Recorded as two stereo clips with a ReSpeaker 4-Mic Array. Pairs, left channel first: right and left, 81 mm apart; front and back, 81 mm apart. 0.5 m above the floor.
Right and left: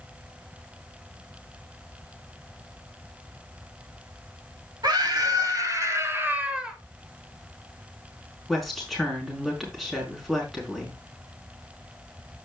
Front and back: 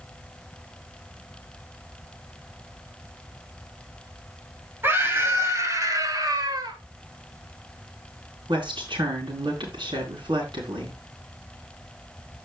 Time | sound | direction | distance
4.8 | a scream | 120° left | 3.5 m
8.5 | a woman speaking | straight behind | 5 m